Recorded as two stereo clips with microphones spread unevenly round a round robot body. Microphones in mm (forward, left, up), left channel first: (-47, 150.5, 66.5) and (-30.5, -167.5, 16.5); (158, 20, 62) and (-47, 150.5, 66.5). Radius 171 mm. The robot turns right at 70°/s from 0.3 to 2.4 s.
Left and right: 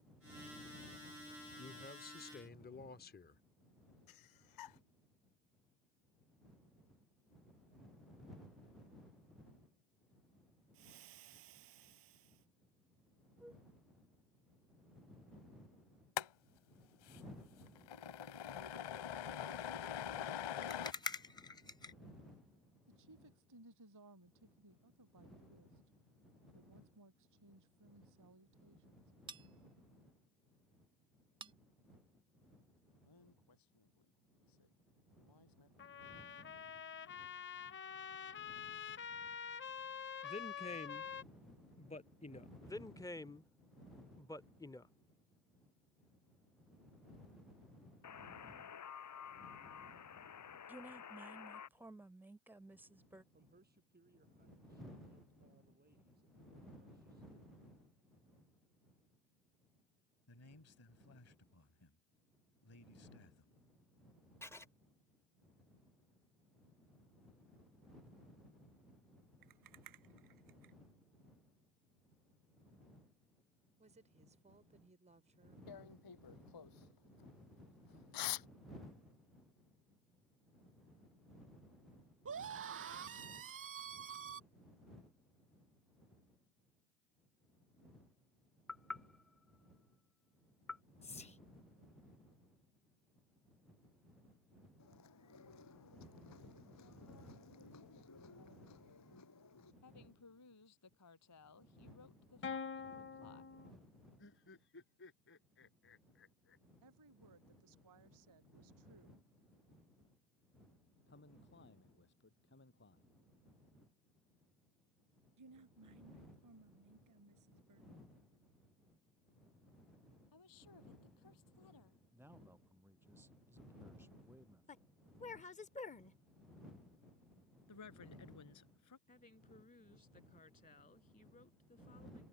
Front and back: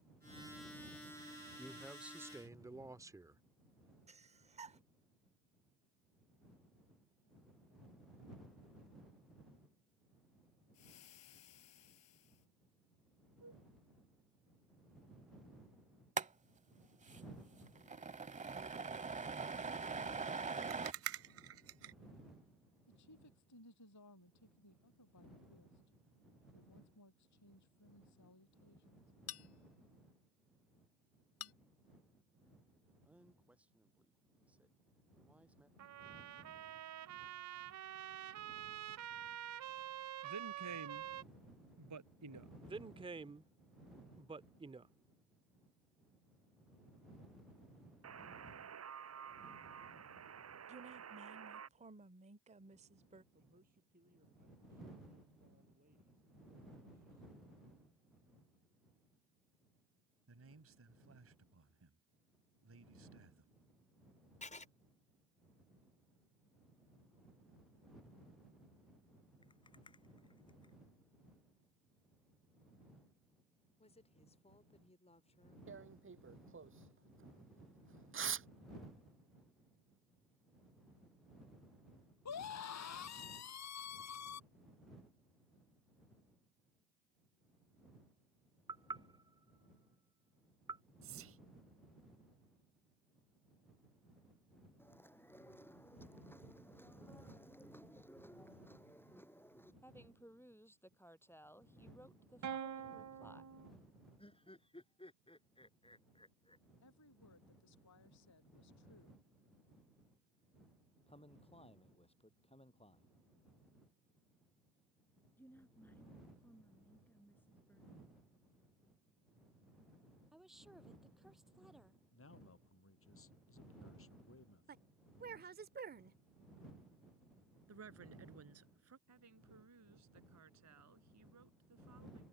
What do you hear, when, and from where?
1.6 s a man speaking: 35° left; by 3.5 s 95° left
4.1 s breathing: 85° left
10.7 s frying: 65° right
13.4 s a flute: 175° right
16.2 s boiling: 85° left
20.6 s a rattle: 175° left
22.9 s a woman speaking: 50° right
29.3 s a bell: 15° right
33.0 s a man speaking: 65° left
35.8 s a trumpet: 150° left
40.2 s a man speaking: 165° left
42.6 s a man speaking: straight behind
48.0 s a buzzer: 130° left
50.7 s a woman speaking: 160° right
53.3 s a man speaking: 150° right
60.3 s a man speaking: 135° left
64.4 s writing: 5° left
69.4 s a rattle: 110° right
73.8 s a woman speaking: 65° right
75.7 s tearing paper: 115° left
82.2 s a scream: 35° right
88.7 s knocking: 165° right
91.0 s whispering: 165° left
94.8 s chewing: 50° left
99.8 s a woman speaking: 50° left
102.4 s a guitar: 150° left
104.2 s laughter: 35° left
106.8 s a woman speaking: 55° right
111.1 s a man speaking: 35° left
115.4 s a woman speaking: 115° right
120.3 s a woman speaking: 60° left
122.1 s a man speaking: 5° right
124.7 s a woman speaking: 160° left
127.7 s a woman speaking: 130° left
129.1 s a woman speaking: 160° left